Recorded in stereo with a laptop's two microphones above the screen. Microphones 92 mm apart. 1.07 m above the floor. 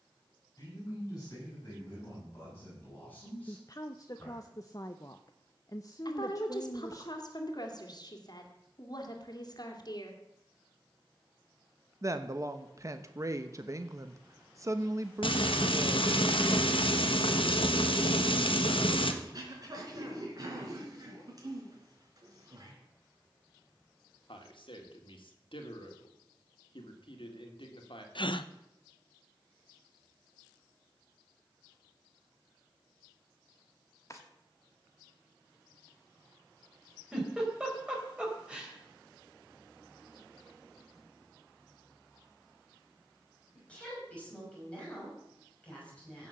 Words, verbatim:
Do you mean to say that they live on buds and blossoms? He pounced across the sidewalk, and soon I thought I would just pop across from the grocer's, she said. What a pretty scarf, dear. Then the long-pent rage of England suddenly burst I said Miss Devereux, he repeated in dignified... Be smoking now, gasped Nan.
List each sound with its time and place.
0.6 s a man speaking: 40° left (ahead or behind), 7.5 m; by 4.5 s 10° left (ahead or behind), 5.5 m
3.5 s a woman speaking: 40° left (ahead or behind), 0.8 m
6.0 s a woman speaking: 50° left (ahead or behind), 2.5 m
12.0 s a woman speaking: 35° right (ahead or behind), 1.0 m
15.2 s frying: 75° left (ahead or behind), 1.3 m
19.2 s throat clearing: 45° right (ahead or behind), 4 m
24.3 s a man speaking: 70° left (ahead or behind), 2 m
28.1 s a gasp: 65° left (ahead or behind), 0.7 m
34.1 s a drawer: 35° left (ahead or behind), 1.2 m
37.1 s a giggle: 10° right (ahead or behind), 4.5 m
43.5 s a woman speaking: 10° left (ahead or behind), 6.5 m